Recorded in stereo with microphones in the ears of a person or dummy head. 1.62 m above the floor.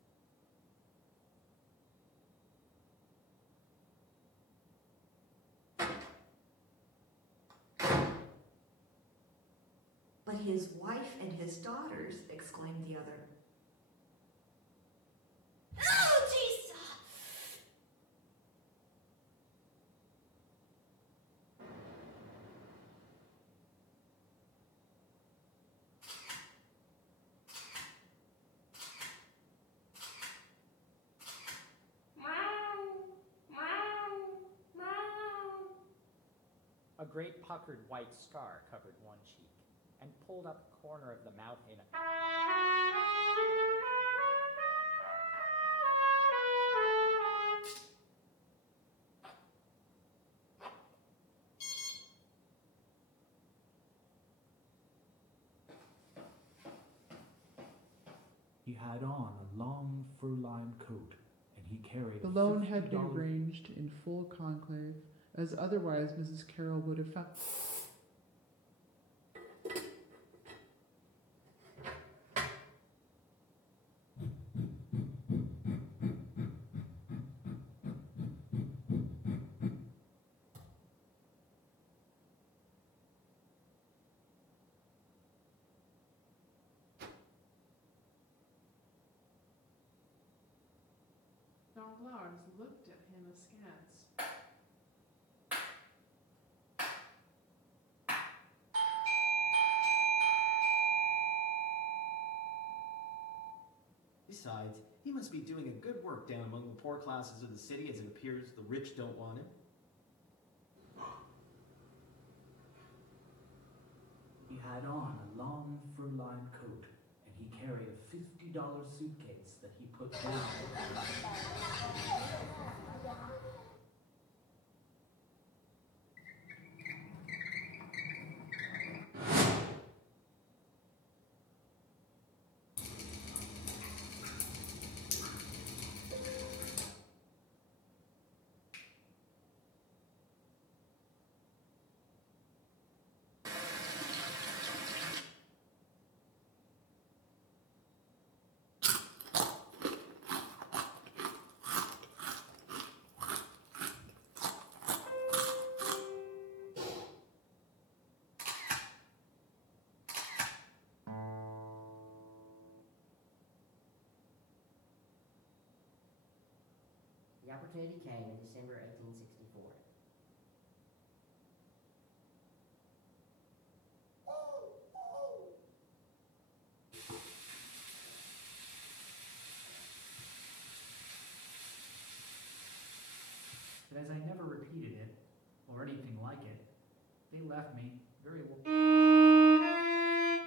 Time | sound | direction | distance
5.8 | a door slam | 20° right (ahead or behind) | 0.7 m
10.3 | a woman speaking | 65° right (ahead or behind) | 1.9 m
15.7 | a shout | 70° right (ahead or behind) | 2.5 m
21.6 | an explosion | 50° right (ahead or behind) | 2 m
26.0 | a camera shutter | 5° right (ahead or behind) | 4 m
32.2 | a cat meowing | 20° left (ahead or behind) | 2.5 m
37.0 | a man speaking | 15° right (ahead or behind) | 0.6 m
41.9 | a trumpet | 35° right (ahead or behind) | 1.7 m
47.6 | a crack | 5° left (ahead or behind) | 2 m
49.2 | a zipper | 5° right (ahead or behind) | 1.0 m
51.6 | an alarm | 20° left (ahead or behind) | 2 m
55.7 | footsteps | 5° right (ahead or behind) | 1.7 m
58.7 | a man speaking | 25° right (ahead or behind) | 0.7 m
62.2 | a woman speaking | 35° right (ahead or behind) | 0.5 m
67.3 | a hiss | 20° right (ahead or behind) | 4.5 m
69.3 | dishes clattering | 35° right (ahead or behind) | 0.9 m
74.2 | breathing | 40° left (ahead or behind) | 1.0 m
80.5 | a thud | 35° right (ahead or behind) | 2.5 m
87.0 | a whoosh | 45° right (ahead or behind) | 0.6 m
91.8 | a woman speaking | 5° right (ahead or behind) | 2.5 m
94.2 | a clap | 5° right (ahead or behind) | 5 m
98.7 | a doorbell | 75° right (ahead or behind) | 1.7 m
104.3 | a man speaking | 80° left | 1.2 m
110.8 | breathing | 35° right (ahead or behind) | 2.5 m
114.5 | a man speaking | 30° right (ahead or behind) | 3.5 m
120.1 | a bird | 20° left (ahead or behind) | 0.8 m
126.2 | a squeak | 45° left (ahead or behind) | 0.8 m
129.1 | a whoosh | 45° right (ahead or behind) | 1.6 m
132.8 | dripping | 40° left (ahead or behind) | 2.5 m
136.1 | a piano | 45° right (ahead or behind) | 0.7 m
138.7 | a finger snap | 15° left (ahead or behind) | 1.9 m
143.4 | a running tap | 20° right (ahead or behind) | 0.7 m
148.8 | chewing | 65° right (ahead or behind) | 0.7 m
155.1 | a piano | 10° right (ahead or behind) | 3 m
156.8 | typing on a keyboard | 45° right (ahead or behind) | 3 m
158.4 | a camera shutter | 40° right (ahead or behind) | 0.9 m
161.1 | a guitar | 85° right | 0.7 m
167.4 | a man speaking | 45° right (ahead or behind) | 1.8 m
174.3 | a bird | 55° right (ahead or behind) | 2 m
176.9 | frying | 35° right (ahead or behind) | 1.9 m
183.9 | a man speaking | 70° right (ahead or behind) | 1.6 m
188.7 | a violin | 35° right (ahead or behind) | 1.3 m